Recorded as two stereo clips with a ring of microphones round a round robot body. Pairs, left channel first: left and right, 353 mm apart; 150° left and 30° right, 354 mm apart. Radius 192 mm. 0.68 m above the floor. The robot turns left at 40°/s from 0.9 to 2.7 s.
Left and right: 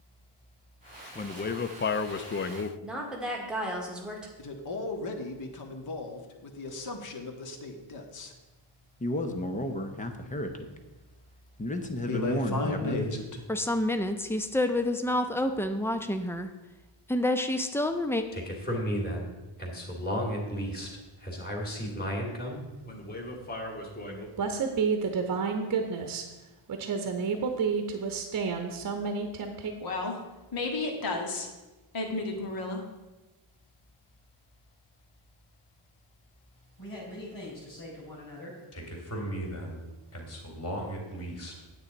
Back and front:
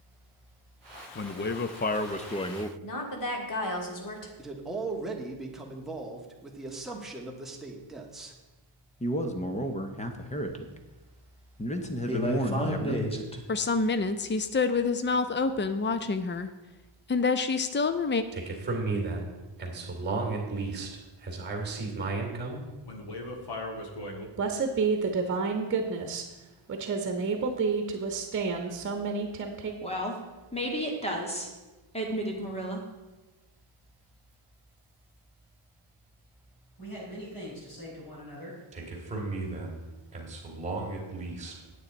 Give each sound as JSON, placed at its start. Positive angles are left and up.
{"t": 1.1, "sound": "a man speaking", "azimuth_deg": 140, "distance_m": 0.6}
{"t": 2.8, "sound": "a woman speaking", "azimuth_deg": 180, "distance_m": 1.8}
{"t": 4.4, "sound": "a man speaking", "azimuth_deg": 60, "distance_m": 1.3}
{"t": 9.0, "sound": "a man speaking", "azimuth_deg": 115, "distance_m": 0.9}
{"t": 12.1, "sound": "a man speaking", "azimuth_deg": 80, "distance_m": 1.6}
{"t": 13.5, "sound": "a woman speaking", "azimuth_deg": 165, "distance_m": 0.5}
{"t": 18.3, "sound": "a man speaking", "azimuth_deg": 30, "distance_m": 2.5}
{"t": 22.9, "sound": "a man speaking", "azimuth_deg": 155, "distance_m": 1.6}
{"t": 24.4, "sound": "a woman speaking", "azimuth_deg": -75, "distance_m": 0.9}
{"t": 29.8, "sound": "a woman speaking", "azimuth_deg": 80, "distance_m": 1.7}
{"t": 36.8, "sound": "a man speaking", "azimuth_deg": 125, "distance_m": 5.5}
{"t": 38.7, "sound": "a man speaking", "azimuth_deg": 40, "distance_m": 2.5}